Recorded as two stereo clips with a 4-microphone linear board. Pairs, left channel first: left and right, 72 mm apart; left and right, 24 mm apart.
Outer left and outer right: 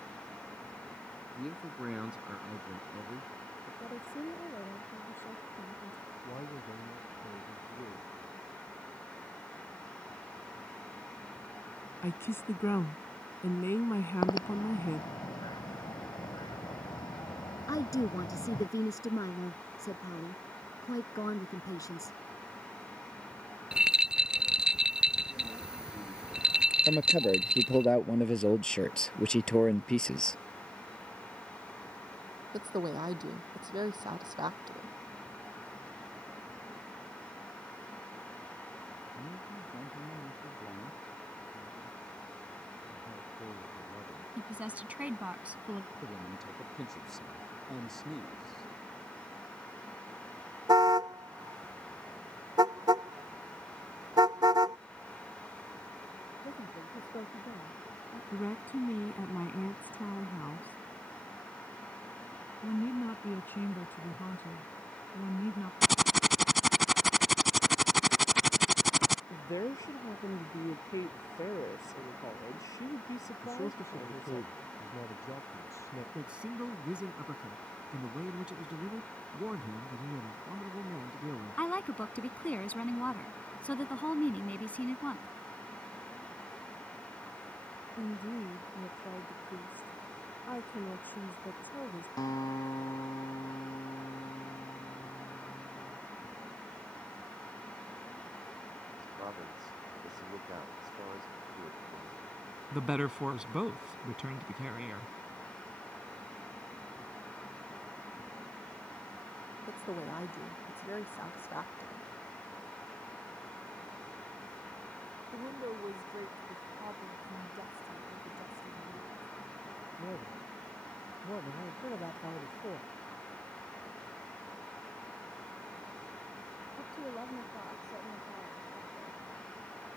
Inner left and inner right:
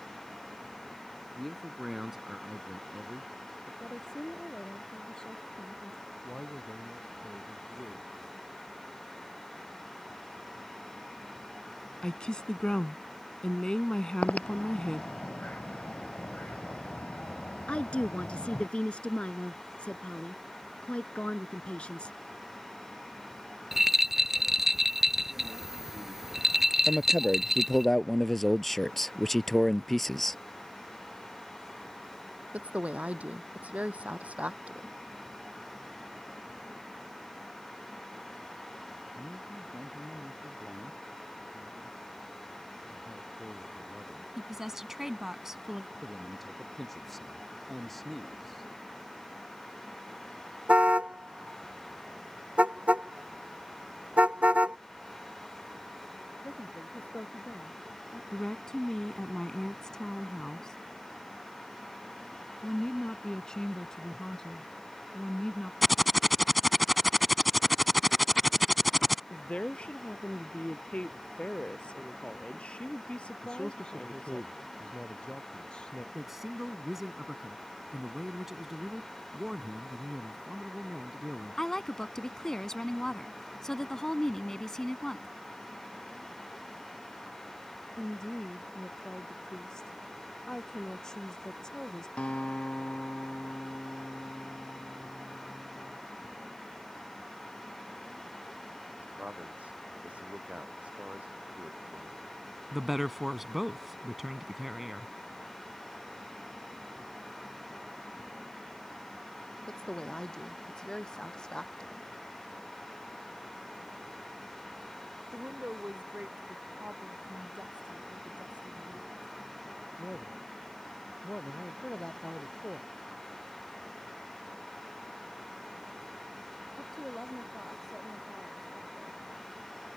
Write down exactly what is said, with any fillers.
Beautiful grounds are open every... But as soon or later, we shall see. Why were they not chosen to do? I kissed the ground, and laying my hand upon my head. I do want to see the Venus de Milo, said Polly, quite gone with impatience. From a cupboard, he pulled out one of his old shirts, which he tore in pieces. That's the way I do. It's very satisfactory. He possessed a trade box full of... The woman took a pinch of snuff and sneezed. Direct to me at my aunt's tower house. One need not be a chamber to be haunted. One need not... If there should happen to be a Kate Ferris in college, she would be surprised. The surface of the code is not exactly snip. That single whizzing uppercut, and the way in which it was delivered, warned him that he had a formidable man to deal with. I like a book to be clear as running water, so that the whole meaning may be seen at once. Indeed, replied the priest. I cannot choose but tell this. Robin, if you look out, forward to it. The better for us both, returned the carrier. That's the way I do. It's very satisfactory. The window was great to the top of the dusty and the dusty window. Morgan, Morgan, I've heard of that fellow before. Up to eleven o'clock, setting the fires.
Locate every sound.
1.3 s a man speaking: 10° left (ahead or behind); by 3.7 s 50° right (ahead or behind)
3.8 s a woman speaking: 30° left (ahead or behind)
6.2 s a man speaking: 65° left (ahead or behind)
12.0 s a woman speaking: 35° left (ahead or behind)
14.2 s breathing: 80° left
17.7 s a woman speaking: 55° left (ahead or behind)
23.7 s a rattle: 15° right (ahead or behind)
26.9 s a man speaking: 10° left (ahead or behind)
32.5 s a woman speaking: 75° right (ahead or behind)
39.1 s a man speaking: 30° left (ahead or behind)
44.4 s a woman speaking: 20° right (ahead or behind)
46.0 s a man speaking: 5° left (ahead or behind)
50.7 s a car horn: 70° right (ahead or behind)
56.4 s a woman speaking: 80° left
58.3 s a woman speaking: 25° left (ahead or behind)
62.6 s a woman speaking: 30° left (ahead or behind)
65.8 s typing on a keyboard: centre (ahead or behind)
69.3 s a woman speaking: 50° left (ahead or behind)
73.4 s a man speaking: 40° left (ahead or behind)
76.2 s a man speaking: 15° right (ahead or behind)
81.6 s a woman speaking: 20° left (ahead or behind)
88.0 s a woman speaking: 25° left (ahead or behind)
92.2 s a guitar: 55° left (ahead or behind)
99.0 s a man speaking: 65° right (ahead or behind)
102.7 s a woman speaking: 10° right (ahead or behind)
109.7 s a woman speaking: 30° left (ahead or behind)
115.3 s a woman speaking: 65° right (ahead or behind)
120.0 s a man speaking: 30° left (ahead or behind)
126.8 s a woman speaking: 5° left (ahead or behind)